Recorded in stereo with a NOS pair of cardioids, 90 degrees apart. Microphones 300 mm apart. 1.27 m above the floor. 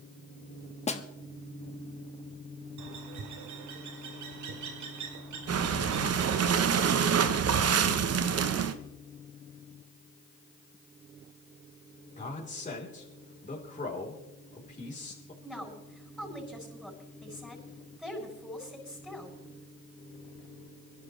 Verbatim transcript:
God sent the crow a piece of... No, only just look, they said. There the fool sits still.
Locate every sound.
0.9 s a snare drum: 20° left, 1.4 m
2.8 s a bird: 65° right, 2.5 m
5.5 s breathing: 50° right, 1.2 m
12.2 s a man speaking: 25° left, 4 m
15.4 s a woman speaking: straight ahead, 7.5 m